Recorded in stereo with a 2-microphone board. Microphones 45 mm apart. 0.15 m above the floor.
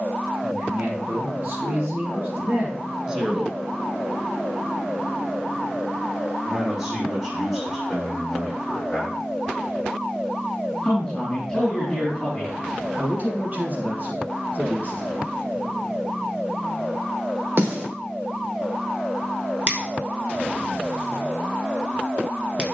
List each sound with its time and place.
0.4 s a man speaking: 50° right (ahead or behind), 2 m
3.1 s a man speaking: 20° right (ahead or behind), 1.4 m
6.5 s a man speaking: 5° right (ahead or behind), 5.5 m
10.8 s a man speaking: 15° left (ahead or behind), 5.5 m
13.0 s a man speaking: 45° right (ahead or behind), 3 m
17.6 s a snare drum: 45° right (ahead or behind), 3.5 m
19.7 s a finger snap: 30° right (ahead or behind), 1.7 m